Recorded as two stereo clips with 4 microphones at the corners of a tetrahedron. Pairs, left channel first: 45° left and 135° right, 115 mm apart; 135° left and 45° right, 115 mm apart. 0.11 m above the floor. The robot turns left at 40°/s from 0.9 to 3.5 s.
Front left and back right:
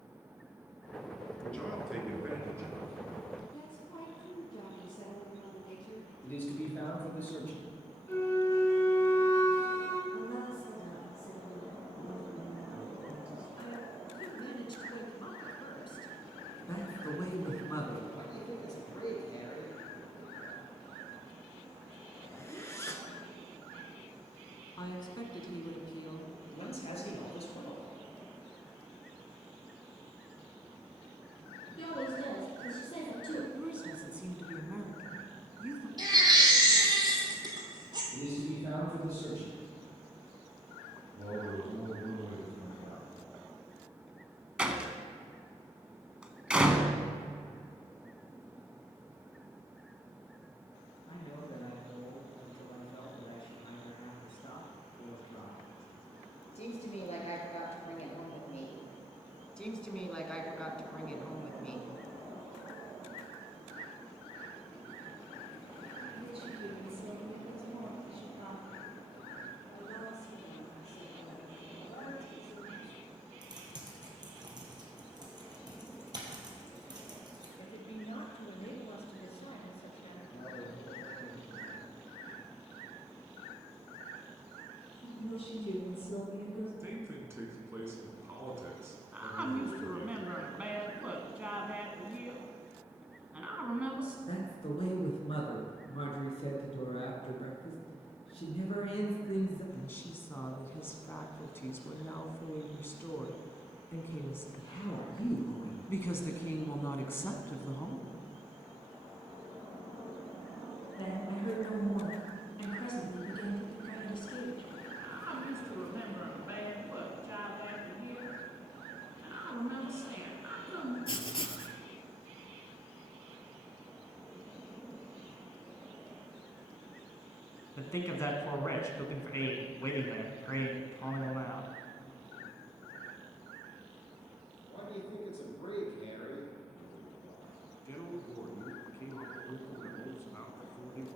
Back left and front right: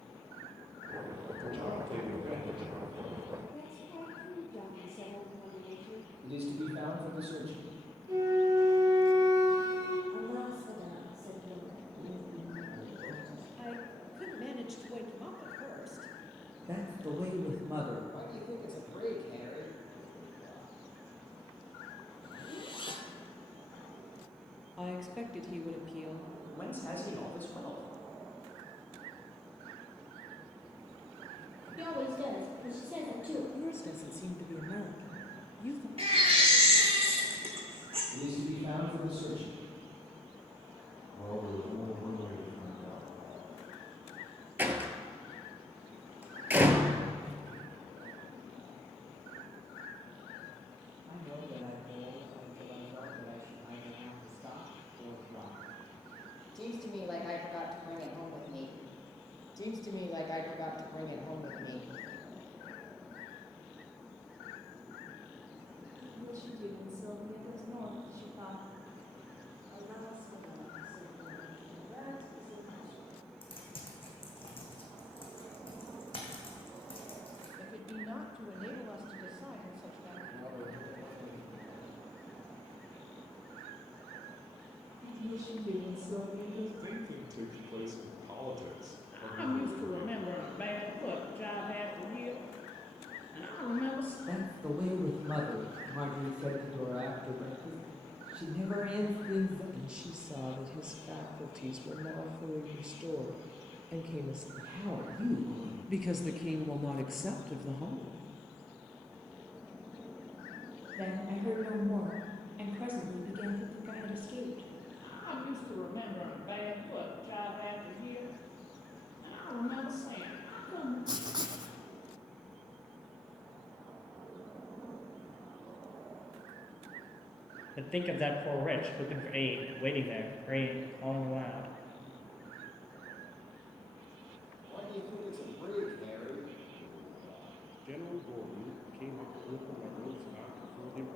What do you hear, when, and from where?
1.4 s a man speaking: 30° right, 2.5 m; by 3.4 s 110° right, 2.5 m
3.5 s a woman speaking: 75° left, 1.9 m
6.2 s a man speaking: 30° right, 3 m
8.1 s a flute: 5° right, 1.3 m
10.1 s a woman speaking: 5° right, 1.6 m
11.9 s a man speaking: 60° right, 2.5 m
13.6 s a woman speaking: 40° left, 1.6 m
16.7 s a man speaking: 5° left, 1.5 m
18.1 s a man speaking: 95° left, 3 m
22.2 s a zipper: 105° left, 0.9 m
24.8 s a woman speaking: 40° left, 1.4 m
26.5 s a man speaking: 60° left, 2.5 m
31.8 s a woman speaking: 30° left, 1.6 m
33.5 s a woman speaking: 160° left, 1.3 m
36.0 s a baby crying: 80° right, 1.8 m
38.1 s a man speaking: 75° right, 3.5 m
41.1 s a man speaking: 150° right, 3.5 m
44.6 s a door slam: 70° right, 0.8 m
51.1 s a man speaking: 15° left, 2.5 m
56.5 s a woman speaking: 50° left, 3 m
59.6 s a woman speaking: 125° left, 1.4 m
66.0 s a woman speaking: 105° right, 2.5 m
69.7 s a woman speaking: 35° left, 4.5 m
73.4 s typing on a keyboard: 170° left, 2 m
77.6 s a woman speaking: 35° left, 1.9 m
80.3 s a man speaking: 5° left, 2.5 m
85.0 s a woman speaking: 15° left, 3.5 m
86.8 s a man speaking: 80° right, 2.0 m
89.1 s a woman speaking: 175° left, 1.1 m
94.3 s a man speaking: 35° left, 1.7 m
99.7 s a woman speaking: 20° left, 1.1 m
104.5 s a woman speaking: 20° left, 1.4 m
105.9 s a woman speaking: 40° left, 1.2 m
111.0 s a woman speaking: 25° left, 2.5 m
115.0 s a woman speaking: 170° left, 2 m
121.1 s writing: 5° left, 0.7 m
127.8 s a man speaking: 65° left, 1.3 m
134.7 s a man speaking: 50° left, 3 m
137.8 s a man speaking: 25° left, 1.3 m